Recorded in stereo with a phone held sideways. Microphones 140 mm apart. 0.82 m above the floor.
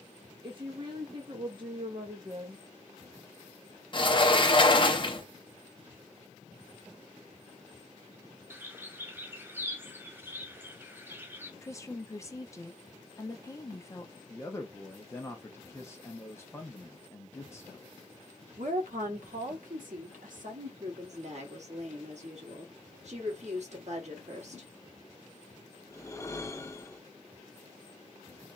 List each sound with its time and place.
0.4 s a woman speaking: 35° right (ahead or behind), 0.9 m
3.9 s a sliding door: 35° left (ahead or behind), 0.7 m
8.5 s a bird: 15° right (ahead or behind), 0.9 m
11.6 s a woman speaking: 20° left (ahead or behind), 0.7 m
14.3 s a man speaking: 20° left (ahead or behind), 0.8 m
18.6 s a woman speaking: 70° right (ahead or behind), 1.5 m
20.8 s a woman speaking: 55° right (ahead or behind), 1.9 m
25.9 s a whoosh: 20° left (ahead or behind), 0.6 m